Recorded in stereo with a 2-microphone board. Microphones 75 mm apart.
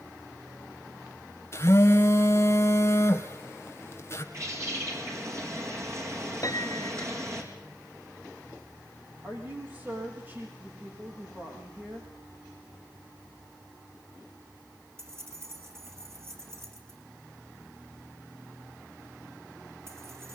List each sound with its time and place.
1.5 s a phone buzzing: 35° left (ahead or behind), 1.9 m
4.3 s a bird: 40° right (ahead or behind), 4 m
6.4 s a piano: 50° left (ahead or behind), 1.2 m
9.2 s a woman speaking: 25° right (ahead or behind), 9 m
15.0 s keys jangling: 35° right (ahead or behind), 4.5 m